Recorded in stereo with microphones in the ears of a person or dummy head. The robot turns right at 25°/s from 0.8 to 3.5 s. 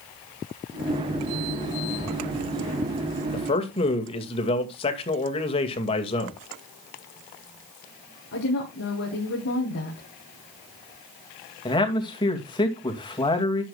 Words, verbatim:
The first move is to develop sectional organization by zone. I do not know whether you would mind that. An atmosphere thick with flattery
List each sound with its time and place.
3.3 s a man speaking: 25° left (ahead or behind), 2.5 m; by 6.4 s 30° left (ahead or behind), 2.5 m
8.3 s a woman speaking: 65° left (ahead or behind), 4.5 m
11.7 s a man speaking: 20° left (ahead or behind), 2.5 m